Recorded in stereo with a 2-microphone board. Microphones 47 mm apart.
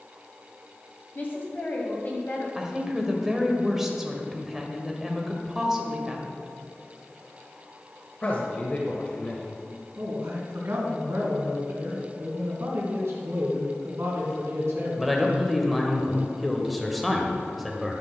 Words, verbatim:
Missus Perry will think better. I think her the very worst sort of companion that Emma could possibly have. Presently they both come in. Oh, I'd forgotten the railroad there, but when a body gets blue, a body forgets everything. But I don't believe my uncle killed Sir Simon, said Vernon.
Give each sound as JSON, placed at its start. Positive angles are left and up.
{"t": 1.1, "sound": "a woman speaking", "side_deg": 45, "distance_m": 1.9}
{"t": 2.5, "sound": "a woman speaking", "side_deg": -10, "distance_m": 1.2}
{"t": 8.2, "sound": "a man speaking", "side_deg": 30, "distance_m": 0.9}
{"t": 10.0, "sound": "a man speaking", "side_deg": -70, "distance_m": 2.5}
{"t": 15.0, "sound": "a man speaking", "side_deg": 0, "distance_m": 1.0}